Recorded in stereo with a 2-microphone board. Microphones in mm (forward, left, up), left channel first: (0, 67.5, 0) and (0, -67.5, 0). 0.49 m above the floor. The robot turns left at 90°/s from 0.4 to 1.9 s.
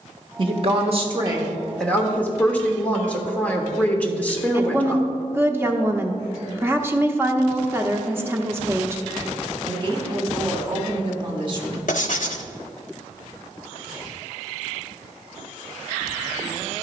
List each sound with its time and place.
0.4 s a woman speaking: 60° right, 1.1 m; by 5.1 s 165° left, 1.1 m
4.5 s a woman speaking: 20° right (ahead or behind), 0.7 m
9.7 s a woman speaking: 35° right (ahead or behind), 1.5 m
11.9 s writing: 75° left (ahead or behind), 0.5 m